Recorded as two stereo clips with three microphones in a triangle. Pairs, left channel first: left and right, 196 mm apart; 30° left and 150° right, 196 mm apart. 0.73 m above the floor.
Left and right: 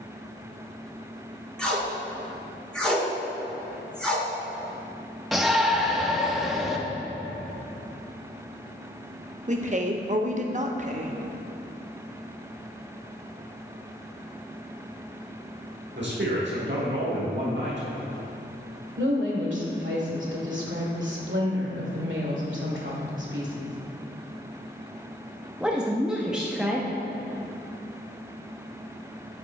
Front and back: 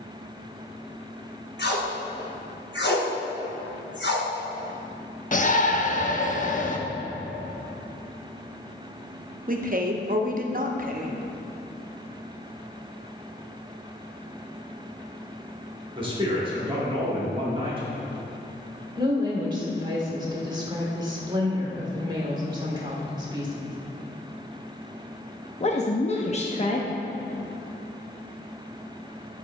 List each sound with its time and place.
1.6 s tape being pulled: 5° left, 1.8 m
5.3 s a shout: straight ahead, 0.7 m
9.5 s a woman speaking: 130° right, 0.7 m
15.9 s a man speaking: 85° right, 1.4 m
19.0 s a woman speaking: 80° right, 1.7 m
25.6 s a woman speaking: 5° right, 0.6 m